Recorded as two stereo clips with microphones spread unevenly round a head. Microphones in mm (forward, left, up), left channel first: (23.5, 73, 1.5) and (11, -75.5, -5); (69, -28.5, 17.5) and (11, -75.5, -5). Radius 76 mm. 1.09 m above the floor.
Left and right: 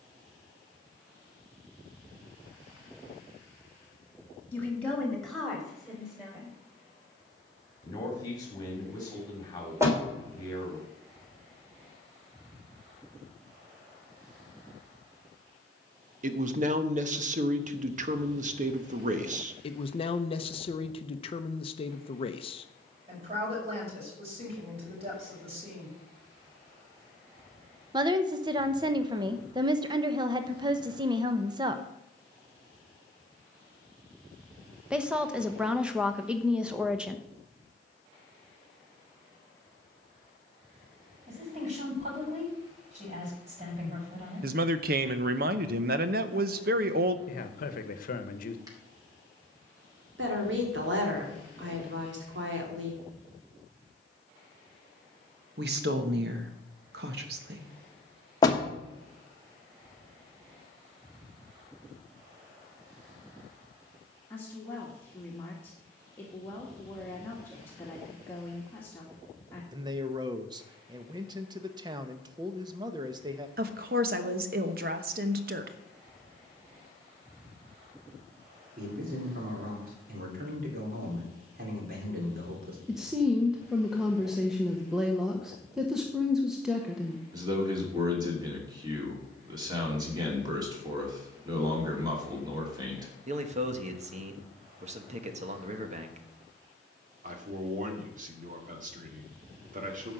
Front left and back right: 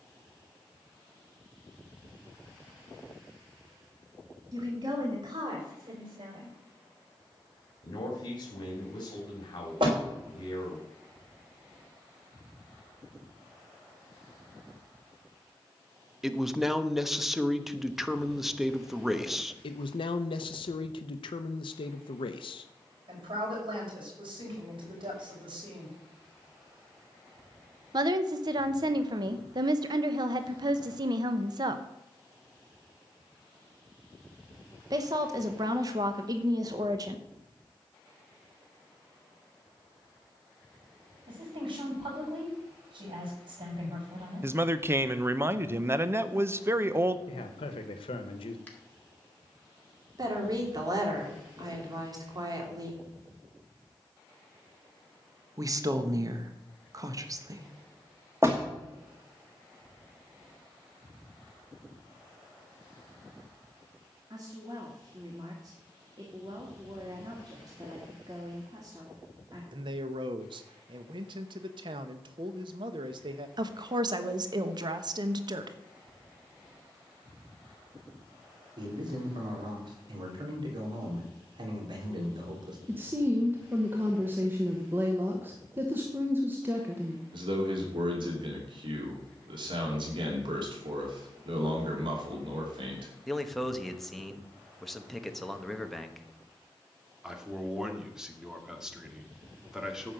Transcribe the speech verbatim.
You can go in the cars, said the sailor. The northeast wind whistled and howled. The air It was now necessary to determine the state of the race. It was now necessary to determine the state of the race. And proud Atlantis was sinking into the depths of the sea. Mother insisted on sending for me, though Mister Underhill had proposed to see me home himself. Basalt is a brownish rock of igneous origin. Is this thing shown publicly? She asked, stamping her foot on it. His mother came and reminded him that Annette was very old. Yeah, perfectly firm and you. Better read the letter, I advised quietly. We stole near, cautiously. As to wealth, he remarked, if wealth were an object that I could go in quest of. And they arose and went into the town and told his mother as they had. Of course I was ill-dressed and dirty. We resumed from our route and were turning to go home, having abandoned the hopeless. It seemed, from the conversation of the Blaylocks, that the Springs was decadent. As though his words had been a cue, the sounds again burst forth, no longer muffled nor faint. The only foes he had seen were some pickets along the riverbank. I forewarn you, Signor Pastrini, that I shall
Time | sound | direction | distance
4.5 | a woman speaking | 165° left | 2.5 m
7.8 | a man speaking | 20° left | 2.5 m
9.8 | a door slam | 170° right | 3 m
16.2 | a man speaking | 55° right | 1.1 m
19.6 | a man speaking | 35° left | 0.7 m
23.1 | a woman speaking | 150° right | 6 m
27.9 | a woman speaking | 155° right | 0.7 m
34.9 | a woman speaking | 175° right | 0.9 m
41.3 | a woman speaking | 145° right | 6.5 m
44.4 | a man speaking | 100° right | 0.8 m
47.3 | a man speaking | 60° left | 1.1 m
48.7 | a finger snap | 30° right | 2.5 m
50.2 | a woman speaking | 110° right | 3.5 m
55.6 | a woman speaking | 110° right | 1.3 m
58.4 | a door slam | 155° left | 1.1 m
64.3 | a woman speaking | 165° left | 1.4 m
69.7 | a man speaking | 160° right | 0.8 m
73.6 | a woman speaking | 130° right | 1.0 m
78.8 | a man speaking | 130° right | 3.5 m
82.9 | a woman speaking | straight behind | 0.9 m
87.3 | a man speaking | 160° right | 3 m
93.3 | a man speaking | 50° right | 1.3 m
97.2 | a man speaking | 55° right | 2.0 m